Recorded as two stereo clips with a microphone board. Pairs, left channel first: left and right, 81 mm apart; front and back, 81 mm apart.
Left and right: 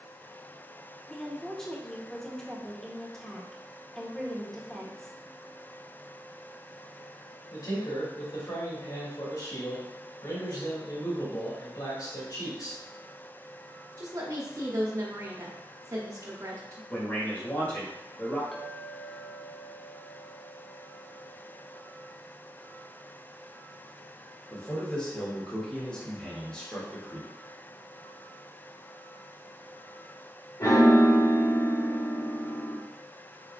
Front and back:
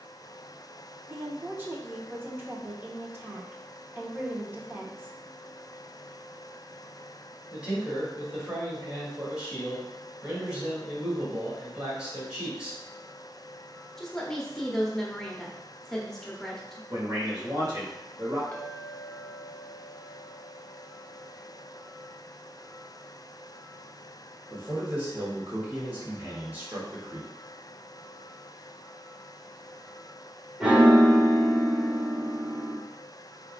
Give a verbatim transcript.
He unfortunately was intrepid in the attack, and ruined the defence. The tinker, with the frying pan for a shield, renders them immovable and blacks their cheeks. Just let me see those memoranda, said Mister Brett. When rain is wanted, the rock... At the foot of this hill, Mukoki and his companions struck the creek.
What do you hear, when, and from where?
1.1 s a woman speaking: 165° left, 0.8 m
7.5 s a man speaking: 105° left, 1.9 m
14.0 s a woman speaking: 80° right, 0.9 m
16.9 s a man speaking: 140° left, 1.3 m
18.5 s a clink: 20° left, 0.8 m
24.5 s a man speaking: 150° left, 1.4 m
30.6 s a piano: 110° left, 1.3 m